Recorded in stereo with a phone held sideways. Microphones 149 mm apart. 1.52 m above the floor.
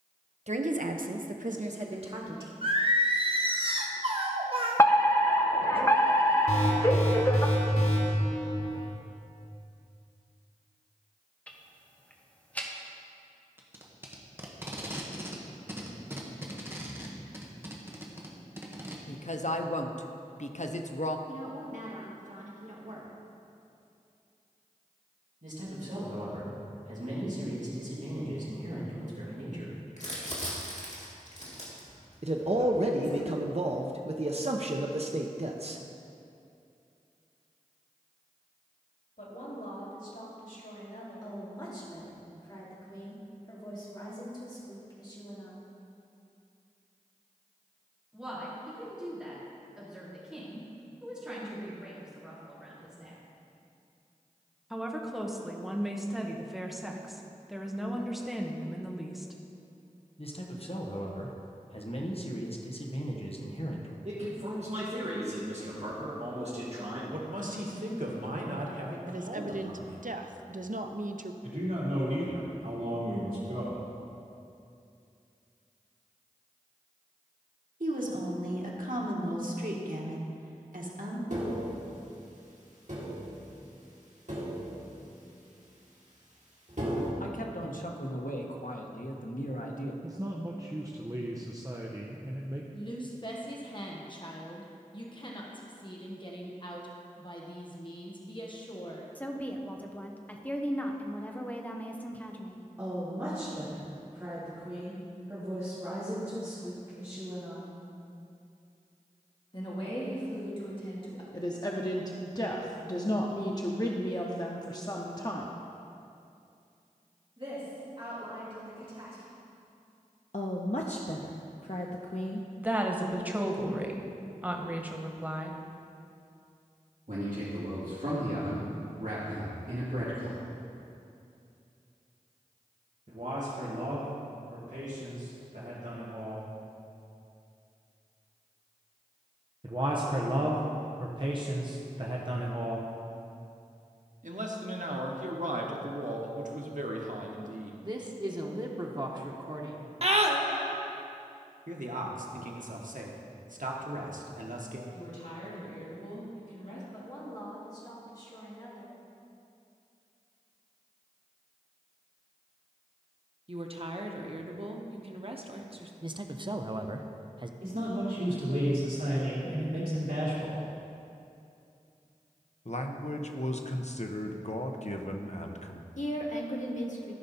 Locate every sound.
0.5 s a woman speaking: 55° right (ahead or behind), 0.8 m; by 2.5 s 35° right (ahead or behind), 1.1 m
2.6 s singing: 40° right (ahead or behind), 0.8 m
4.8 s a fire alarm: 20° left (ahead or behind), 0.6 m
6.5 s an alarm: 70° left (ahead or behind), 3 m
11.5 s ticking: 10° left (ahead or behind), 0.9 m
13.6 s tape being pulled: 15° right (ahead or behind), 1.1 m
19.1 s a woman speaking: 60° left (ahead or behind), 0.6 m
21.3 s a woman speaking: 60° right (ahead or behind), 1.9 m
25.4 s a man speaking: 60° right (ahead or behind), 3 m
30.0 s crumpling: 55° left (ahead or behind), 2 m
32.2 s a man speaking: 50° right (ahead or behind), 0.5 m
39.2 s a woman speaking: 75° left (ahead or behind), 2.5 m
41.2 s a woman speaking: 30° left (ahead or behind), 2.5 m
48.1 s a woman speaking: 5° right (ahead or behind), 3.5 m
54.7 s a woman speaking: centre (ahead or behind), 1.0 m
60.2 s a man speaking: 45° left (ahead or behind), 1.1 m
64.0 s a man speaking: 50° right (ahead or behind), 1.6 m
67.1 s a man speaking: 70° right (ahead or behind), 1.4 m
69.1 s a woman speaking: 70° right (ahead or behind), 0.6 m
71.4 s a man speaking: 85° right, 3 m
77.8 s a woman speaking: 75° right (ahead or behind), 1.5 m
81.3 s tapping: 60° right (ahead or behind), 1.8 m
87.2 s a man speaking: 75° left (ahead or behind), 1.1 m
90.0 s a man speaking: 25° right (ahead or behind), 0.7 m
92.7 s a woman speaking: 35° left (ahead or behind), 1.1 m
99.2 s a woman speaking: 10° left (ahead or behind), 0.9 m
102.8 s a woman speaking: 20° right (ahead or behind), 2 m
109.5 s a woman speaking: 40° left (ahead or behind), 1.9 m
111.3 s a woman speaking: 30° left (ahead or behind), 0.6 m
117.4 s a woman speaking: 40° right (ahead or behind), 3.5 m
120.3 s a woman speaking: 55° left (ahead or behind), 0.6 m
122.6 s a woman speaking: 10° right (ahead or behind), 0.9 m
127.1 s a man speaking: 75° right (ahead or behind), 2.5 m
133.1 s a man speaking: 65° right (ahead or behind), 1.8 m
139.6 s a man speaking: 35° right (ahead or behind), 0.9 m
144.2 s a man speaking: 65° right (ahead or behind), 1.1 m
147.8 s a man speaking: 35° right (ahead or behind), 0.8 m
150.0 s a scream: 50° right (ahead or behind), 1.0 m
151.7 s a man speaking: 70° right (ahead or behind), 1.2 m
154.9 s a woman speaking: 60° left (ahead or behind), 3 m
156.9 s a woman speaking: 25° left (ahead or behind), 2 m
163.5 s a woman speaking: 45° right (ahead or behind), 0.8 m
166.0 s a man speaking: 35° right (ahead or behind), 0.5 m
167.6 s a man speaking: 85° right, 3.5 m
172.7 s a man speaking: 55° left (ahead or behind), 0.7 m
176.0 s a woman speaking: 60° left (ahead or behind), 1.2 m